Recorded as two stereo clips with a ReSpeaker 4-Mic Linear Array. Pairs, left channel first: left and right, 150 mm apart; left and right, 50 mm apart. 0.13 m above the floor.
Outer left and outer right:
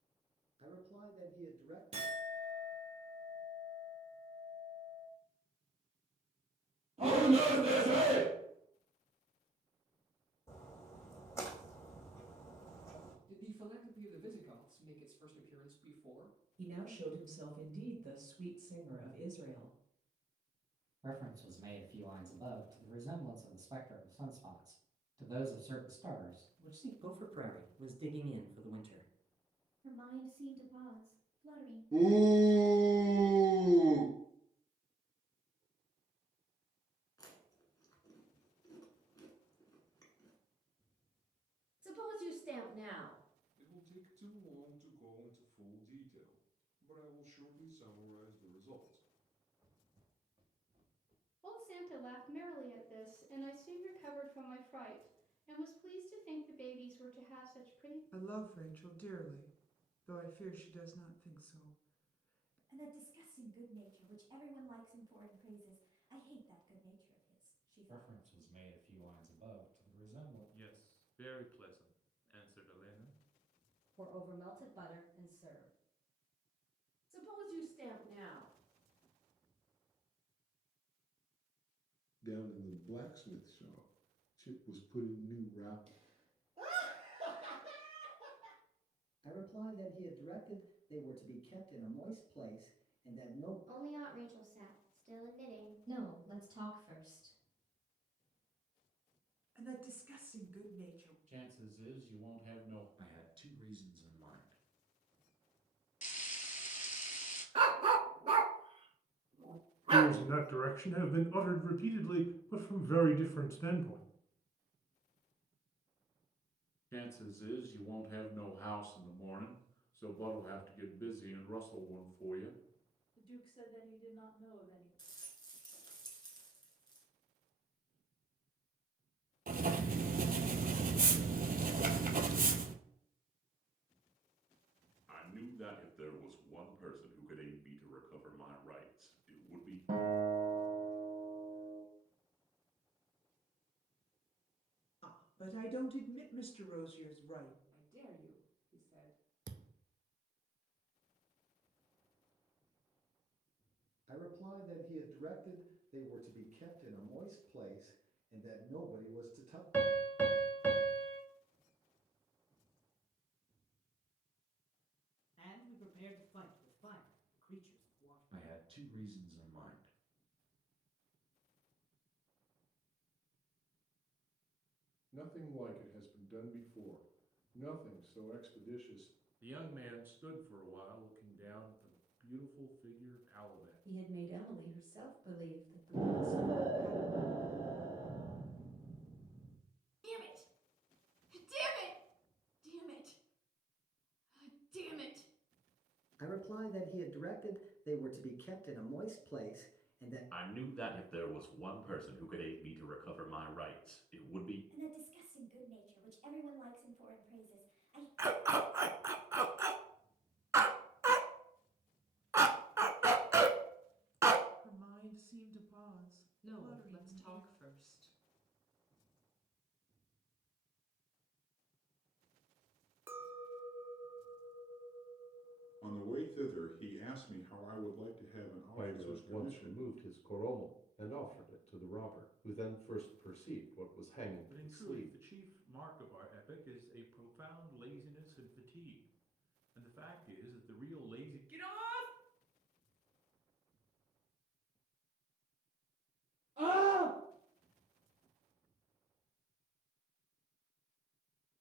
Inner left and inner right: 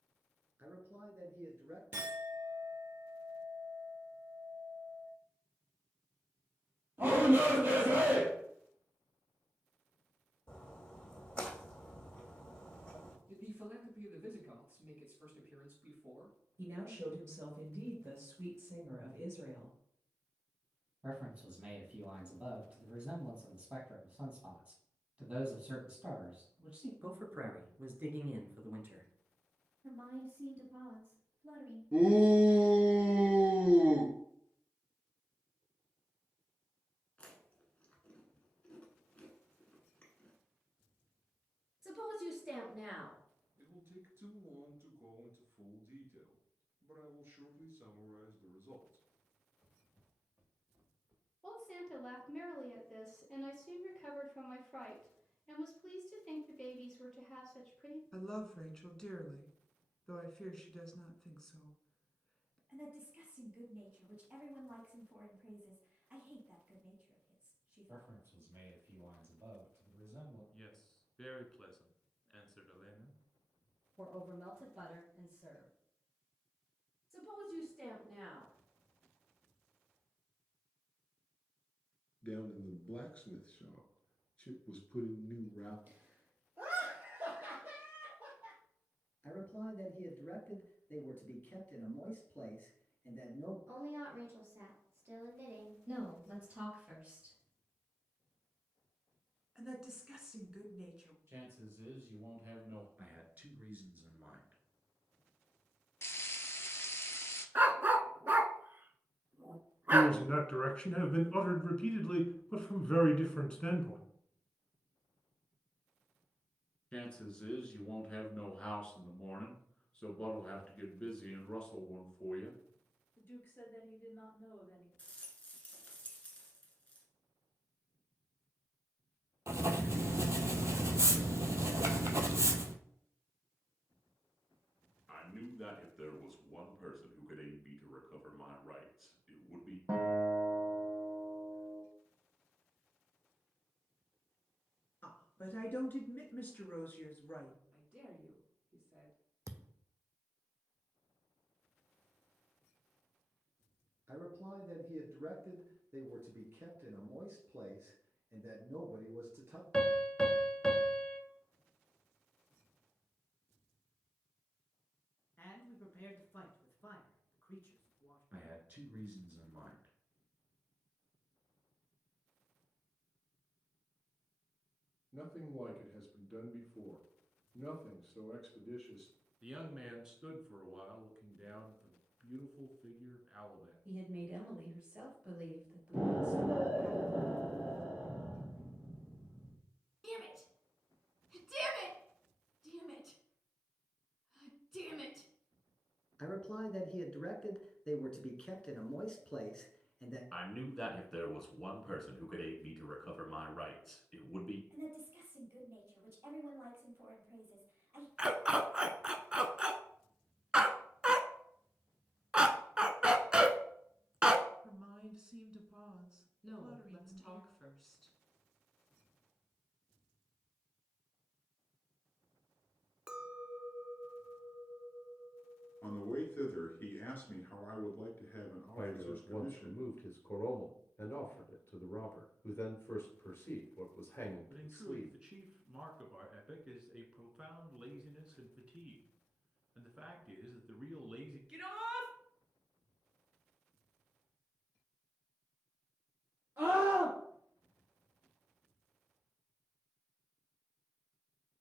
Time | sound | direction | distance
0.6 | a man speaking | 40° right (ahead or behind) | 1.5 m
1.9 | a clink | 45° right (ahead or behind) | 1.7 m
7.0 | a shout | 45° right (ahead or behind) | 3.5 m
10.5 | a splash | 20° left (ahead or behind) | 2.5 m
13.3 | a man speaking | 35° right (ahead or behind) | 3 m
16.6 | a woman speaking | 55° right (ahead or behind) | 3 m
21.0 | a man speaking | 25° right (ahead or behind) | 3 m
27.0 | a man speaking | 40° right (ahead or behind) | 1.5 m
29.8 | a woman speaking | 45° right (ahead or behind) | 3 m
31.9 | a shout | 25° right (ahead or behind) | 1.1 m
37.2 | chewing | 25° left (ahead or behind) | 1.4 m
41.8 | a woman speaking | 5° right (ahead or behind) | 2.5 m
43.6 | a man speaking | 50° right (ahead or behind) | 2.5 m
49.6 | footsteps | 20° right (ahead or behind) | 1.5 m
51.4 | a woman speaking | 10° left (ahead or behind) | 2.5 m
58.1 | a woman speaking | 10° left (ahead or behind) | 1.2 m
62.7 | a woman speaking | 30° right (ahead or behind) | 3.5 m
67.9 | a man speaking | 55° right (ahead or behind) | 3 m
70.5 | a man speaking | 10° left (ahead or behind) | 1.2 m
74.0 | a woman speaking | 25° right (ahead or behind) | 2.5 m
77.1 | a woman speaking | centre (ahead or behind) | 2.5 m
82.2 | a man speaking | 25° left (ahead or behind) | 1.7 m
85.9 | laughter | 45° right (ahead or behind) | 3 m
89.2 | a man speaking | 40° left (ahead or behind) | 2.5 m
93.7 | a woman speaking | 55° right (ahead or behind) | 2.5 m
95.9 | a woman speaking | 30° right (ahead or behind) | 3.5 m
99.5 | a woman speaking | 10° right (ahead or behind) | 1.7 m
101.3 | a man speaking | 50° right (ahead or behind) | 3 m
103.0 | a man speaking | 35° right (ahead or behind) | 1.5 m
106.0 | frying | 60° left (ahead or behind) | 0.6 m
107.5 | a dog barking | 40° right (ahead or behind) | 0.5 m
109.9 | a man speaking | 20° left (ahead or behind) | 1.2 m
116.9 | a man speaking | 20° left (ahead or behind) | 1.8 m
123.2 | a woman speaking | 35° left (ahead or behind) | 2 m
125.0 | a rattle | 30° left (ahead or behind) | 1.4 m
129.5 | writing | 75° right (ahead or behind) | 0.7 m
135.1 | a man speaking | centre (ahead or behind) | 2.0 m
139.9 | a guitar | 65° right (ahead or behind) | 2 m
145.0 | a woman speaking | 40° left (ahead or behind) | 1.7 m
147.7 | a woman speaking | 30° right (ahead or behind) | 3 m
149.5 | a thud | 70° right (ahead or behind) | 0.8 m
154.1 | a man speaking | 55° right (ahead or behind) | 1.9 m
159.7 | a piano | 10° left (ahead or behind) | 0.9 m
165.4 | a man speaking | 45° left (ahead or behind) | 1.4 m
168.3 | a man speaking | 40° right (ahead or behind) | 1.4 m
175.1 | a man speaking | 5° left (ahead or behind) | 1.9 m
179.4 | a man speaking | 15° right (ahead or behind) | 1.3 m
183.8 | a woman speaking | 25° right (ahead or behind) | 3 m
185.9 | an explosion | 30° right (ahead or behind) | 3 m
190.0 | a shout | centre (ahead or behind) | 1.2 m
196.2 | a man speaking | 15° left (ahead or behind) | 1.3 m
200.3 | a man speaking | 5° left (ahead or behind) | 1.8 m
204.7 | a woman speaking | 55° right (ahead or behind) | 3 m
208.2 | a dog barking | 20° right (ahead or behind) | 0.6 m
214.6 | a woman speaking | 15° right (ahead or behind) | 1.1 m
216.4 | a woman speaking | 5° left (ahead or behind) | 1.2 m
223.1 | a clink | 15° right (ahead or behind) | 0.6 m
225.8 | a man speaking | 40° left (ahead or behind) | 2.0 m
228.8 | a man speaking | 50° left (ahead or behind) | 2.0 m
234.5 | a man speaking | 15° right (ahead or behind) | 1.5 m
241.5 | a shout | 15° right (ahead or behind) | 2 m
246.6 | a scream | 40° right (ahead or behind) | 2.5 m